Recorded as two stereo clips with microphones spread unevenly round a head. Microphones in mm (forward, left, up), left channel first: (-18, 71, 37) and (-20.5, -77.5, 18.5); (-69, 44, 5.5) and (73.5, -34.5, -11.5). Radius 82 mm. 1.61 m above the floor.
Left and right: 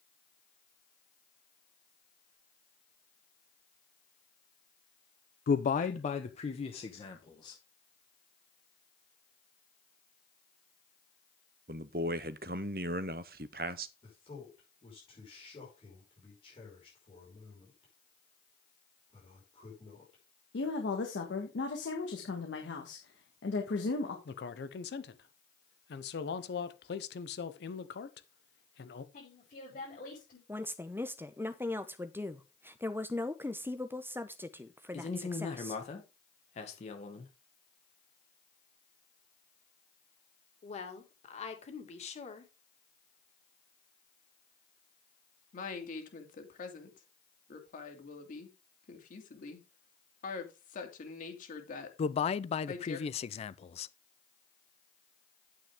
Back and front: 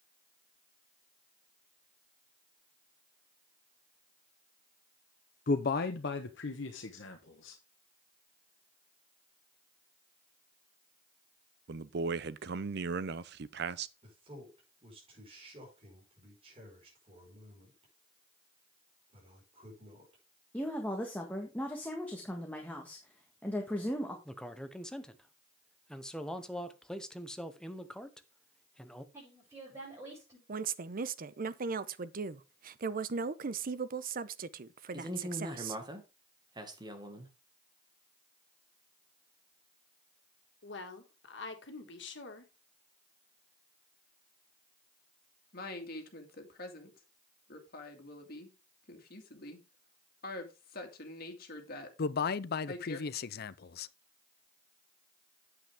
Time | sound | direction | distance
5.5 | a man speaking | 115° left | 0.5 m
11.7 | a man speaking | 55° right | 0.6 m
14.0 | a man speaking | 30° left | 5 m
20.5 | a woman speaking | 70° left | 1.6 m
24.2 | a man speaking | 65° left | 1.0 m
29.1 | a woman speaking | 45° left | 6.5 m
30.5 | a woman speaking | 10° right | 0.7 m
34.9 | a man speaking | 40° left | 1.9 m
40.6 | a woman speaking | 135° left | 2 m
45.5 | a woman speaking | 120° left | 2.5 m
52.0 | a man speaking | 135° left | 0.5 m